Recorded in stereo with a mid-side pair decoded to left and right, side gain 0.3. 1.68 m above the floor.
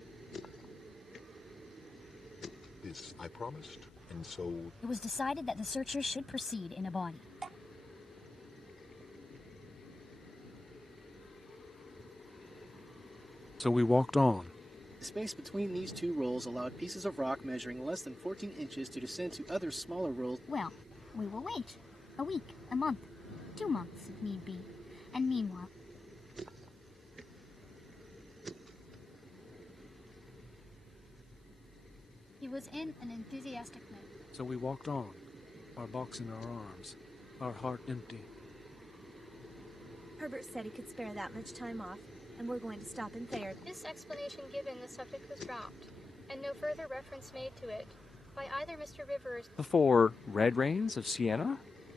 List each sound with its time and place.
2.8 s a man speaking: 45° left
4.8 s a woman speaking: 30° left
7.4 s dripping: 50° right
13.6 s a man speaking: 10° left
15.0 s a man speaking: 20° right
20.5 s a woman speaking: 45° left
32.4 s a woman speaking: 15° left
34.3 s a man speaking: 45° left
40.2 s a woman speaking: 25° right
43.6 s a woman speaking: 5° left
49.6 s a man speaking: 50° left